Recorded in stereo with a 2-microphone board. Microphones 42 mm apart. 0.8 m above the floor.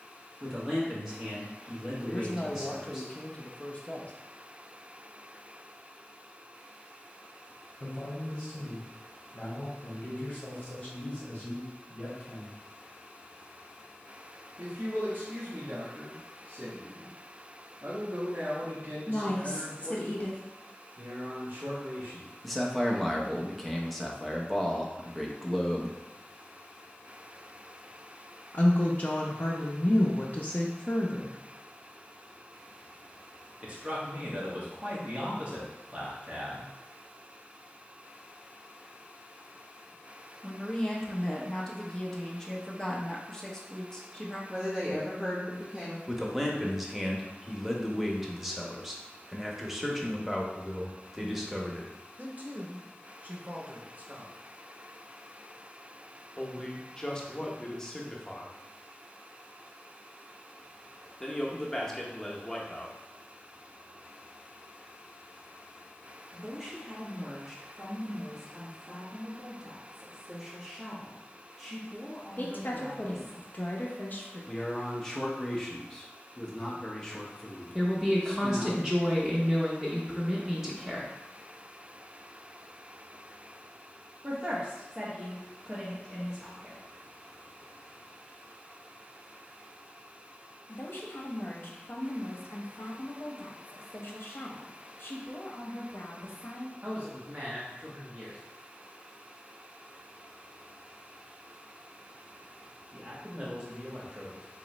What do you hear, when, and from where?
0.4 s a man speaking: 10° right (ahead or behind), 1.6 m
2.0 s a man speaking: 30° left (ahead or behind), 0.7 m
7.8 s a man speaking: 40° left (ahead or behind), 1.8 m
14.6 s a man speaking: 50° right (ahead or behind), 1.0 m
19.1 s a woman speaking: 35° left (ahead or behind), 0.8 m
21.0 s a man speaking: 55° right (ahead or behind), 0.7 m
22.4 s a man speaking: centre (ahead or behind), 0.6 m
28.5 s a woman speaking: 40° left (ahead or behind), 0.5 m
33.6 s a man speaking: 30° right (ahead or behind), 1.1 m
40.4 s a woman speaking: 15° left (ahead or behind), 0.7 m
44.5 s a woman speaking: 15° right (ahead or behind), 1.2 m
46.1 s a man speaking: 5° right (ahead or behind), 0.7 m
52.2 s a man speaking: 40° right (ahead or behind), 0.8 m
56.4 s a man speaking: 15° left (ahead or behind), 0.7 m
61.2 s a man speaking: 10° left (ahead or behind), 0.7 m
66.3 s a woman speaking: centre (ahead or behind), 1.3 m
72.4 s a woman speaking: 45° left (ahead or behind), 0.6 m
74.5 s a man speaking: 10° left (ahead or behind), 0.7 m
77.8 s a woman speaking: 10° right (ahead or behind), 0.7 m
84.2 s a woman speaking: 20° right (ahead or behind), 0.9 m
90.7 s a woman speaking: 60° left (ahead or behind), 0.8 m
96.8 s a man speaking: 35° right (ahead or behind), 1.0 m
102.9 s a man speaking: 25° right (ahead or behind), 0.9 m